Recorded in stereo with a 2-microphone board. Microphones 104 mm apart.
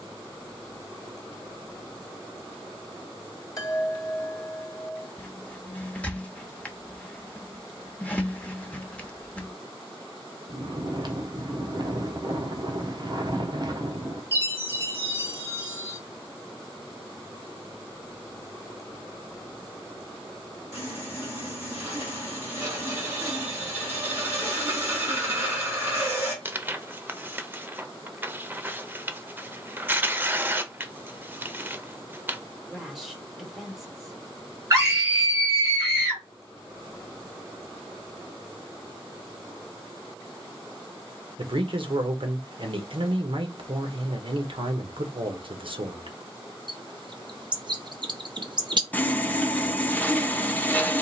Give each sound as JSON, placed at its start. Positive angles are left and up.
{"t": 3.6, "sound": "a chime", "side_deg": 35, "distance_m": 1.1}
{"t": 5.2, "sound": "a squeak", "side_deg": 15, "distance_m": 0.7}
{"t": 10.5, "sound": "snoring", "side_deg": -45, "distance_m": 0.8}
{"t": 14.3, "sound": "a chime", "side_deg": 25, "distance_m": 1.5}
{"t": 20.7, "sound": "sawing", "side_deg": -25, "distance_m": 2.5}
{"t": 26.4, "sound": "tearing paper", "side_deg": -20, "distance_m": 0.5}
{"t": 32.7, "sound": "a woman speaking", "side_deg": -5, "distance_m": 1.5}
{"t": 34.7, "sound": "a scream", "side_deg": -35, "distance_m": 2.5}
{"t": 41.4, "sound": "a man speaking", "side_deg": -60, "distance_m": 0.9}
{"t": 46.7, "sound": "a bird", "side_deg": -50, "distance_m": 0.7}
{"t": 48.9, "sound": "sawing", "side_deg": 15, "distance_m": 0.5}